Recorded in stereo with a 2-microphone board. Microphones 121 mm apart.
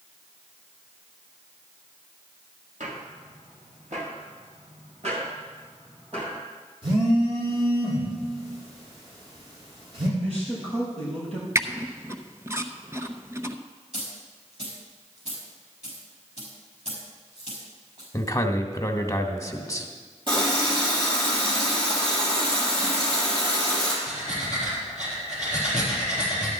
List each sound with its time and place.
2.8 s footsteps: 85° right, 3.5 m; by 6.4 s 55° right (ahead or behind), 6.5 m
6.8 s a phone buzzing: 45° right (ahead or behind), 6 m
10.2 s a man speaking: 55° right (ahead or behind), 6 m
11.6 s a squeak: 25° right (ahead or behind), 0.7 m
13.9 s a dropped coin: 60° right (ahead or behind), 5 m
18.1 s a man speaking: 25° left (ahead or behind), 1.1 m
20.3 s a running tap: 40° right (ahead or behind), 3.5 m
24.1 s breathing: 75° right (ahead or behind), 4.5 m